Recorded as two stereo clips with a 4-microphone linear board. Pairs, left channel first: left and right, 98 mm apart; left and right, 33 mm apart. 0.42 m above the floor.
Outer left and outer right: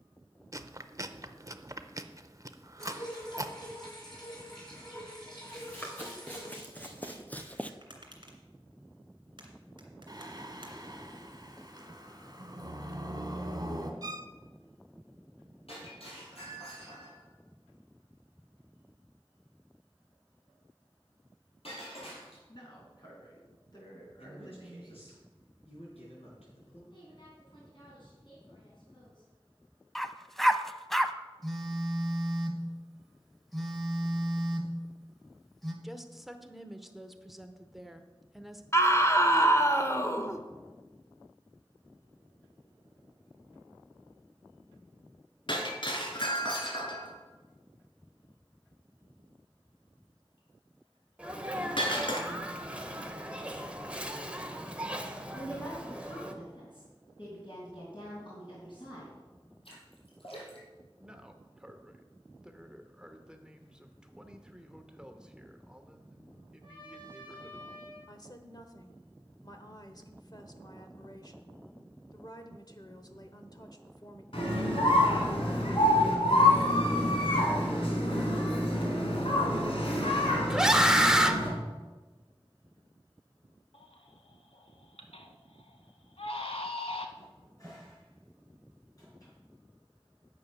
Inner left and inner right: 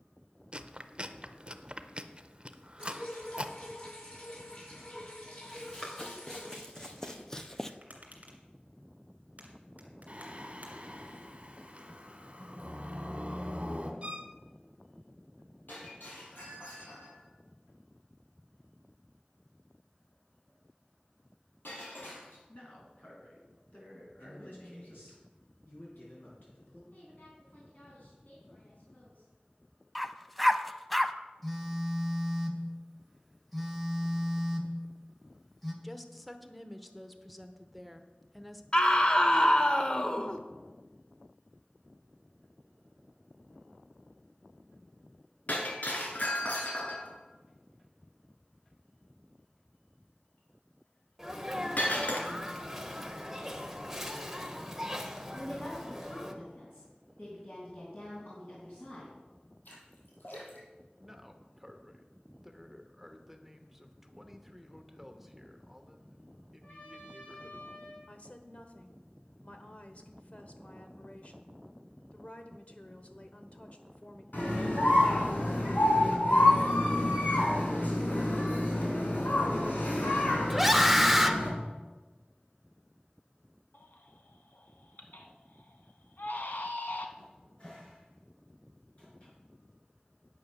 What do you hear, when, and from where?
0.5 s chewing: 35° right (ahead or behind), 0.5 m
2.8 s dripping: 45° left (ahead or behind), 4.5 m
5.5 s running footsteps: 20° left (ahead or behind), 3.5 m; by 7.7 s 15° left (ahead or behind), 0.7 m
7.8 s tapping: 50° right (ahead or behind), 2.5 m
10.1 s singing: 40° right (ahead or behind), 1.6 m
14.0 s a violin: 40° right (ahead or behind), 0.6 m
15.7 s breaking glass: 75° left (ahead or behind), 5.5 m
22.5 s a man speaking: 45° left (ahead or behind), 4.5 m
24.2 s a man speaking: 80° left, 6 m
26.9 s a woman speaking: 55° left (ahead or behind), 4 m
29.9 s a dog barking: centre (ahead or behind), 0.6 m
31.4 s a phone buzzing: centre (ahead or behind), 1.5 m
35.8 s a woman speaking: centre (ahead or behind), 0.8 m
38.7 s a scream: 30° left (ahead or behind), 1.1 m
45.5 s breaking glass: 60° left (ahead or behind), 1.9 m
51.2 s a sneeze: 10° right (ahead or behind), 1.4 m
55.3 s a woman speaking: 55° left (ahead or behind), 3 m
59.6 s a splash: 70° left (ahead or behind), 4 m
61.0 s a man speaking: 10° right (ahead or behind), 1.0 m
66.6 s a trumpet: 55° left (ahead or behind), 4 m
68.1 s a woman speaking: 40° left (ahead or behind), 1.1 m
74.3 s a scream: 65° left (ahead or behind), 4 m
80.5 s a scream: 5° right (ahead or behind), 0.9 m
83.7 s a baby crying: 90° left, 1.0 m
87.2 s a cupboard door: 40° left (ahead or behind), 5 m